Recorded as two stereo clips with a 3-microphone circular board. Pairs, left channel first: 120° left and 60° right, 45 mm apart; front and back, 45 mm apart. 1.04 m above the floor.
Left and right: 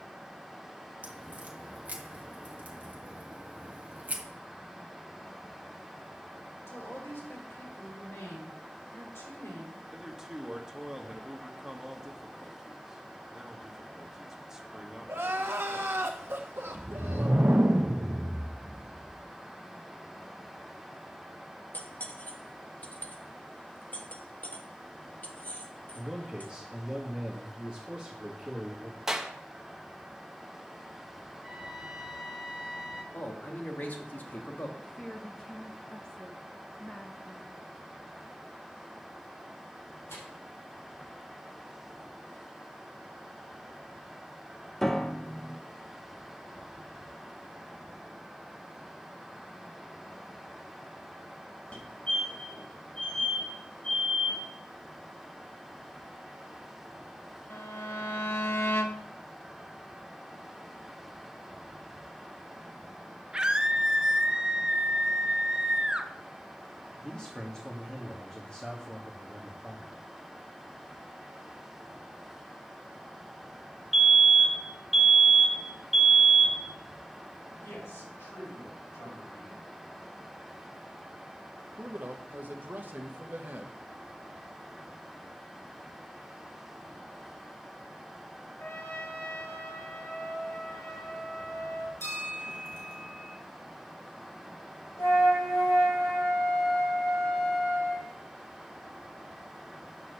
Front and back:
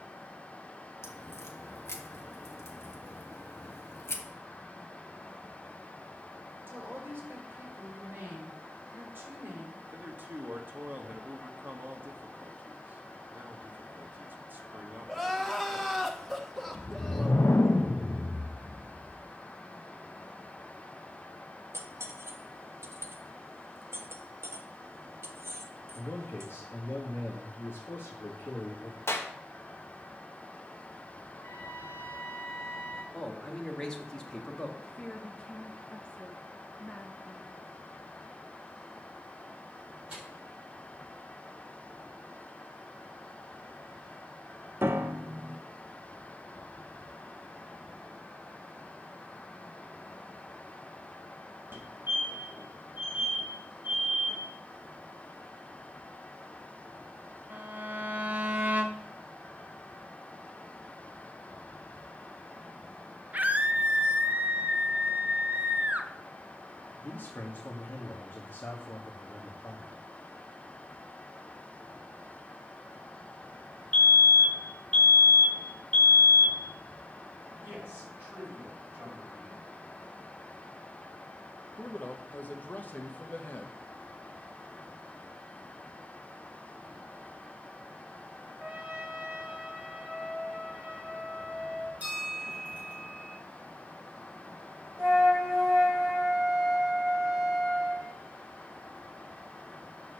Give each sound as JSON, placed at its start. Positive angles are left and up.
{"t": 1.0, "sound": "a crack", "azimuth_deg": -5, "distance_m": 1.3}
{"t": 6.7, "sound": "a woman speaking", "azimuth_deg": 140, "distance_m": 3.5}
{"t": 9.9, "sound": "a man speaking", "azimuth_deg": -140, "distance_m": 1.1}
{"t": 15.1, "sound": "crying", "azimuth_deg": -85, "distance_m": 1.0}
{"t": 16.8, "sound": "a whoosh", "azimuth_deg": -10, "distance_m": 0.6}
{"t": 21.7, "sound": "cutlery clinking", "azimuth_deg": 170, "distance_m": 0.8}
{"t": 25.9, "sound": "a man speaking", "azimuth_deg": 10, "distance_m": 1.7}
{"t": 29.1, "sound": "a clap", "azimuth_deg": 20, "distance_m": 0.9}
{"t": 31.3, "sound": "a trumpet", "azimuth_deg": 40, "distance_m": 2.0}
{"t": 33.1, "sound": "a man speaking", "azimuth_deg": 70, "distance_m": 1.5}
{"t": 34.8, "sound": "a woman speaking", "azimuth_deg": 55, "distance_m": 0.7}
{"t": 40.1, "sound": "tearing paper", "azimuth_deg": 115, "distance_m": 4.0}
{"t": 44.8, "sound": "a piano", "azimuth_deg": -160, "distance_m": 0.6}
{"t": 51.7, "sound": "a fire alarm", "azimuth_deg": 165, "distance_m": 1.8}
{"t": 57.5, "sound": "a violin", "azimuth_deg": 140, "distance_m": 0.8}
{"t": 63.3, "sound": "a scream", "azimuth_deg": -130, "distance_m": 0.8}
{"t": 67.0, "sound": "a man speaking", "azimuth_deg": 45, "distance_m": 1.5}
{"t": 73.9, "sound": "a fire alarm", "azimuth_deg": 25, "distance_m": 1.1}
{"t": 77.6, "sound": "a man speaking", "azimuth_deg": 130, "distance_m": 5.5}
{"t": 81.8, "sound": "a man speaking", "azimuth_deg": -35, "distance_m": 1.1}
{"t": 88.6, "sound": "a trumpet", "azimuth_deg": 115, "distance_m": 4.5}
{"t": 92.0, "sound": "a bell", "azimuth_deg": 120, "distance_m": 4.0}
{"t": 95.0, "sound": "a flute", "azimuth_deg": 120, "distance_m": 5.5}